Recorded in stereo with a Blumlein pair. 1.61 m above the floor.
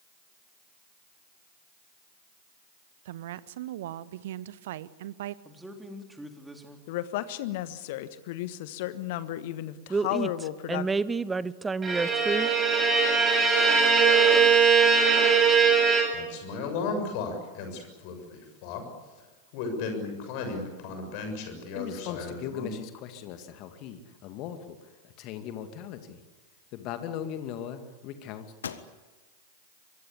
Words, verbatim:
The rats on the wall began to fight and bite. Observing the truth of this, the reflection necessary to produce a certain number, even of tolerable we'll eat, production. And maybe by the time we are through. That's my alarm clock, answered Flippity-Flop, who had been reclining upon a bench at the In other side. In response to Gilgamesh's question as to how he, a mortal, attained immortality, the Babylonian Noah recounts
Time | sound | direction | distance
3.0 | a woman speaking | 55° right | 0.9 m
5.5 | a man speaking | 5° right | 3.5 m
6.9 | a woman speaking | 50° left | 1.4 m
9.9 | a woman speaking | 10° right | 0.8 m
11.8 | a violin | 15° right | 7.5 m
16.1 | a man speaking | 45° left | 7 m
21.8 | a man speaking | 40° left | 2.5 m
28.6 | a pop | 65° left | 1.4 m